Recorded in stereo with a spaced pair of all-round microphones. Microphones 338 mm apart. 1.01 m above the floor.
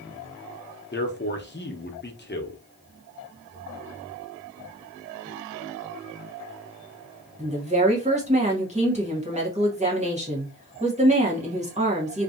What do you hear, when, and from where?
0.9 s a man speaking: 30° left (ahead or behind), 0.7 m
7.4 s a woman speaking: 20° right (ahead or behind), 1.2 m